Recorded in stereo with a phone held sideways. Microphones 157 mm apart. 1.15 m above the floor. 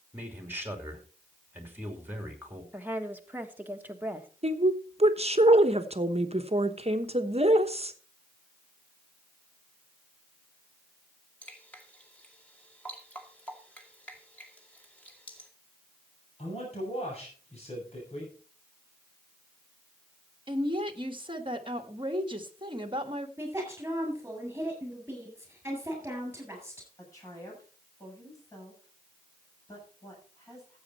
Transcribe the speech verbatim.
made him shudder and feel very cold. Her hand was pressed against her breast. They would surely have told me before it came to this. I want to wash, he said thickly. And yet you said that outrageous thing about my... We fetched an armful and hid it in the weeds and sat down to rest. A triumph for himself. But what has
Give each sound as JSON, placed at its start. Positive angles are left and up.
{"t": 0.1, "sound": "a man speaking", "side_deg": -10, "distance_m": 3.0}
{"t": 2.7, "sound": "a woman speaking", "side_deg": -10, "distance_m": 1.3}
{"t": 4.4, "sound": "a woman speaking", "side_deg": -40, "distance_m": 1.2}
{"t": 11.4, "sound": "dripping", "side_deg": 10, "distance_m": 2.5}
{"t": 16.4, "sound": "a man speaking", "side_deg": 40, "distance_m": 6.5}
{"t": 20.5, "sound": "a woman speaking", "side_deg": -30, "distance_m": 1.5}
{"t": 23.4, "sound": "a woman speaking", "side_deg": -15, "distance_m": 8.0}
{"t": 27.0, "sound": "a woman speaking", "side_deg": 20, "distance_m": 8.5}